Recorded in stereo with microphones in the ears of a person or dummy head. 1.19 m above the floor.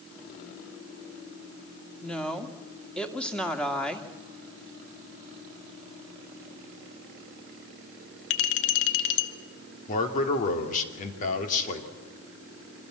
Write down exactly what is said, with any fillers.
No, it was not I. Margaret arose and bowed slightly.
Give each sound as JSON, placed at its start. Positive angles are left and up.
{"t": 2.0, "sound": "a woman speaking", "side_deg": 5, "distance_m": 2.0}
{"t": 8.3, "sound": "a clink", "side_deg": 75, "distance_m": 1.3}
{"t": 9.9, "sound": "a man speaking", "side_deg": 45, "distance_m": 3.0}